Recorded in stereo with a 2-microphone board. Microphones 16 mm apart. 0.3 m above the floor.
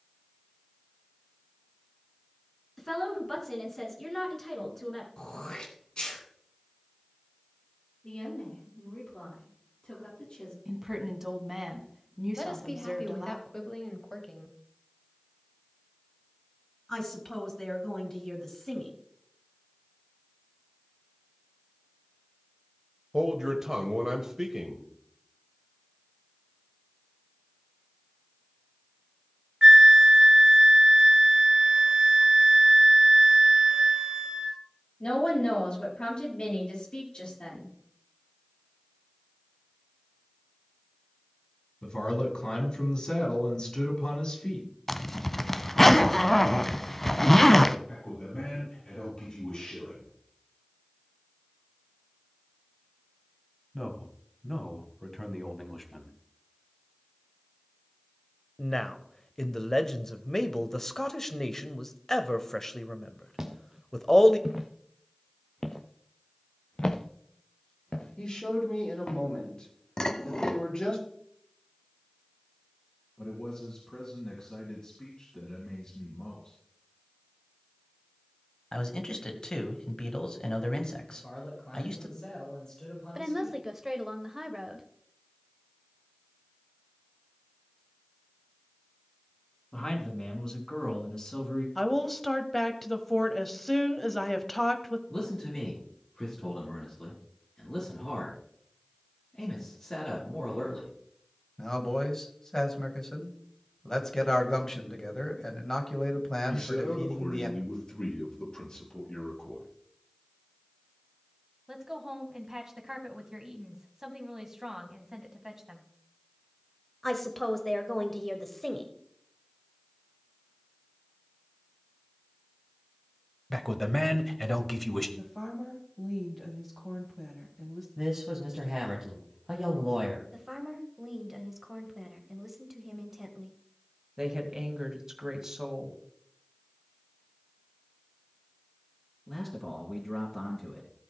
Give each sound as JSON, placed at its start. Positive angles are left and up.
{"t": 2.8, "sound": "a woman speaking", "side_deg": 20, "distance_m": 3.5}
{"t": 5.2, "sound": "throat clearing", "side_deg": 65, "distance_m": 2.5}
{"t": 8.0, "sound": "a woman speaking", "side_deg": 85, "distance_m": 7.0}
{"t": 10.7, "sound": "a woman speaking", "side_deg": -20, "distance_m": 2.5}
{"t": 12.4, "sound": "a woman speaking", "side_deg": 25, "distance_m": 1.6}
{"t": 16.9, "sound": "a woman speaking", "side_deg": 25, "distance_m": 3.5}
{"t": 23.1, "sound": "a man speaking", "side_deg": -25, "distance_m": 1.5}
{"t": 29.6, "sound": "a flute", "side_deg": -45, "distance_m": 0.8}
{"t": 35.0, "sound": "a woman speaking", "side_deg": 70, "distance_m": 6.5}
{"t": 41.8, "sound": "a man speaking", "side_deg": 55, "distance_m": 5.5}
{"t": 44.9, "sound": "a zipper", "side_deg": 10, "distance_m": 0.7}
{"t": 47.9, "sound": "a man speaking", "side_deg": 60, "distance_m": 7.5}
{"t": 53.7, "sound": "a man speaking", "side_deg": 15, "distance_m": 1.9}
{"t": 58.6, "sound": "a man speaking", "side_deg": 20, "distance_m": 1.0}
{"t": 63.4, "sound": "footsteps", "side_deg": -30, "distance_m": 1.7}
{"t": 68.2, "sound": "a man speaking", "side_deg": 60, "distance_m": 6.0}
{"t": 70.0, "sound": "dishes clattering", "side_deg": 40, "distance_m": 1.1}
{"t": 73.2, "sound": "a man speaking", "side_deg": 45, "distance_m": 3.5}
{"t": 78.7, "sound": "a man speaking", "side_deg": 50, "distance_m": 2.0}
{"t": 81.1, "sound": "a man speaking", "side_deg": 45, "distance_m": 7.5}
{"t": 83.2, "sound": "a woman speaking", "side_deg": -25, "distance_m": 0.9}
{"t": 89.7, "sound": "a man speaking", "side_deg": 50, "distance_m": 3.5}
{"t": 91.8, "sound": "a woman speaking", "side_deg": 15, "distance_m": 1.3}
{"t": 95.1, "sound": "a man speaking", "side_deg": 45, "distance_m": 5.0}
{"t": 101.6, "sound": "a man speaking", "side_deg": 25, "distance_m": 1.9}
{"t": 106.5, "sound": "a man speaking", "side_deg": 55, "distance_m": 5.0}
{"t": 111.7, "sound": "a woman speaking", "side_deg": -25, "distance_m": 2.0}
{"t": 117.0, "sound": "a woman speaking", "side_deg": 10, "distance_m": 1.2}
{"t": 123.5, "sound": "a man speaking", "side_deg": 10, "distance_m": 1.3}
{"t": 125.2, "sound": "a woman speaking", "side_deg": -5, "distance_m": 2.0}
{"t": 128.0, "sound": "a man speaking", "side_deg": -25, "distance_m": 2.0}
{"t": 130.3, "sound": "a woman speaking", "side_deg": -15, "distance_m": 1.8}
{"t": 134.2, "sound": "a woman speaking", "side_deg": -30, "distance_m": 2.0}
{"t": 139.3, "sound": "a man speaking", "side_deg": 0, "distance_m": 3.0}